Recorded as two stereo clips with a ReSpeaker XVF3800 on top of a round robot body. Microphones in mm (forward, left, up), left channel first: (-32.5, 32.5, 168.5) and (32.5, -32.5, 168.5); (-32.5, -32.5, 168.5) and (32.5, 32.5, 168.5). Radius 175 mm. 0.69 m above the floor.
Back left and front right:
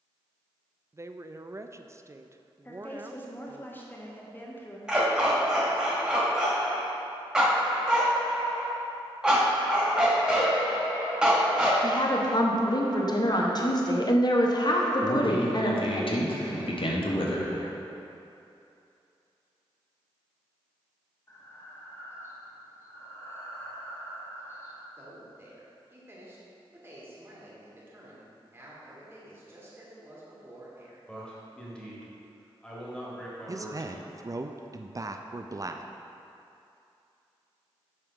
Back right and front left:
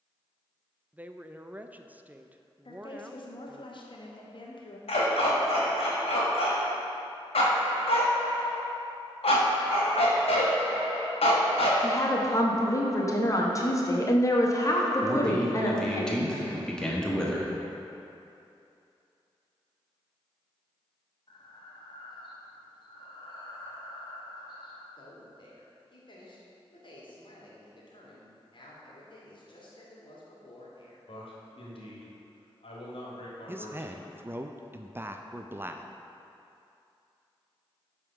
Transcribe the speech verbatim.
They were in a wretched state, Her worn face out was more and flushed than it had been through a month. He had a plum pudding for dinner on Tuesday, and there was half the pudding Morning and a of the penny. eighteenth began to wither. So there, he finished with a smiling look at Turing. Now everything is just as it was before, and But indeed, I will not break our His word. head, throat, and back were black.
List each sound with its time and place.
0.9 s a woman speaking: 15° right, 0.6 m
2.6 s a woman speaking: 155° right, 1.2 m
4.9 s a dog barking: 125° right, 1.4 m
11.8 s a woman speaking: 175° left, 1.0 m
15.0 s a man speaking: 145° left, 1.4 m
21.3 s breathing: 165° right, 1.2 m
25.0 s a man speaking: 105° right, 2 m
31.1 s a man speaking: 145° right, 1.7 m
33.5 s a man speaking: 10° right, 0.5 m